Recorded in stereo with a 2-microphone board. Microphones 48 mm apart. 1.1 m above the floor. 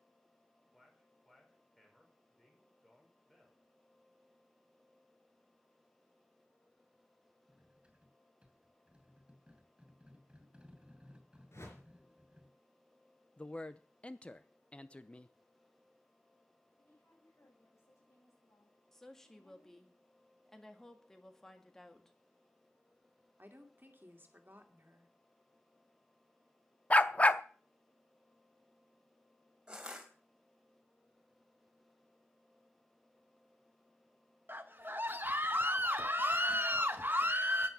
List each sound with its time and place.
0.7 s a man speaking: 10° left (ahead or behind), 5 m
7.5 s cutlery clinking: 15° right (ahead or behind), 6 m
11.5 s a whoosh: 65° left (ahead or behind), 3.5 m
13.4 s a man speaking: 25° left (ahead or behind), 0.7 m
16.8 s a woman speaking: 85° left, 7 m
18.9 s a woman speaking: 5° left (ahead or behind), 1.9 m
23.4 s a woman speaking: 40° right (ahead or behind), 2.5 m
26.9 s a dog barking: 25° left (ahead or behind), 0.7 m
29.7 s crushing: 15° right (ahead or behind), 3 m
34.5 s a scream: 45° right (ahead or behind), 0.9 m